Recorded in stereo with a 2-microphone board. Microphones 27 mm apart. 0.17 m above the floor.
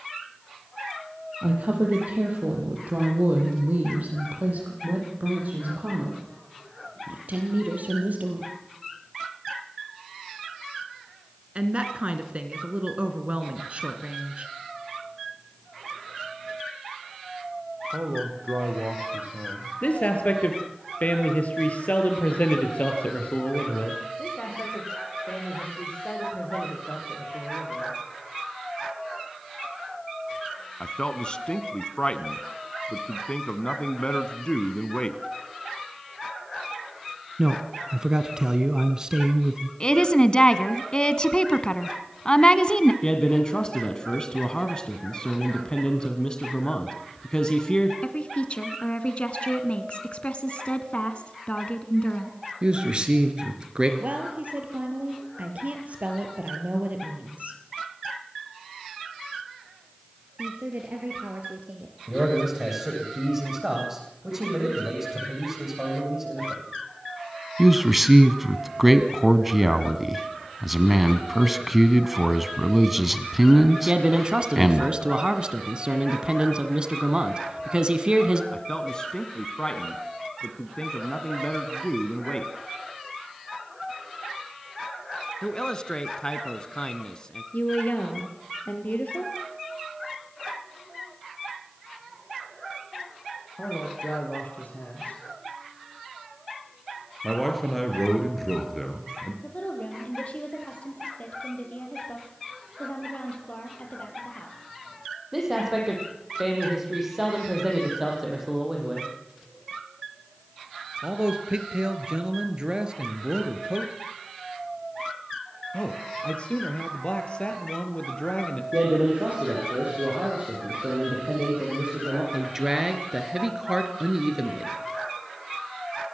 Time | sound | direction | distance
1.4 | a woman speaking | 60° right (ahead or behind) | 6 m
7.1 | a woman speaking | 65° right (ahead or behind) | 4.5 m
11.6 | a woman speaking | 45° right (ahead or behind) | 2.5 m
17.9 | a man speaking | 70° right (ahead or behind) | 5 m
19.8 | a man speaking | 60° left (ahead or behind) | 4 m
24.2 | a man speaking | 45° left (ahead or behind) | 8 m
30.8 | a man speaking | 35° left (ahead or behind) | 1.2 m
37.4 | a man speaking | 25° right (ahead or behind) | 1.4 m
39.8 | a woman speaking | 30° left (ahead or behind) | 1.3 m
43.0 | a man speaking | 25° left (ahead or behind) | 1.7 m
48.0 | a woman speaking | 45° left (ahead or behind) | 2 m
52.6 | a man speaking | 35° right (ahead or behind) | 3 m
54.0 | a woman speaking | 55° right (ahead or behind) | 4.5 m
60.4 | a woman speaking | 65° right (ahead or behind) | 3 m
62.1 | a man speaking | 15° right (ahead or behind) | 8 m
67.6 | a man speaking | 5° right (ahead or behind) | 1.3 m
73.9 | a man speaking | 35° right (ahead or behind) | 1.7 m
78.5 | a man speaking | 25° left (ahead or behind) | 1.5 m
85.4 | a man speaking | 25° left (ahead or behind) | 1.3 m
87.5 | a woman speaking | 70° left (ahead or behind) | 4 m
93.6 | a man speaking | 70° left (ahead or behind) | 5.5 m
97.2 | a man speaking | 5° left (ahead or behind) | 3.5 m
99.4 | a woman speaking | 50° left (ahead or behind) | 5.5 m
105.3 | a man speaking | 15° right (ahead or behind) | 7.5 m
111.0 | a man speaking | 30° right (ahead or behind) | 2.5 m
115.7 | a man speaking | 40° left (ahead or behind) | 3 m
118.7 | a man speaking | 55° right (ahead or behind) | 8 m
122.3 | a woman speaking | 15° right (ahead or behind) | 2.5 m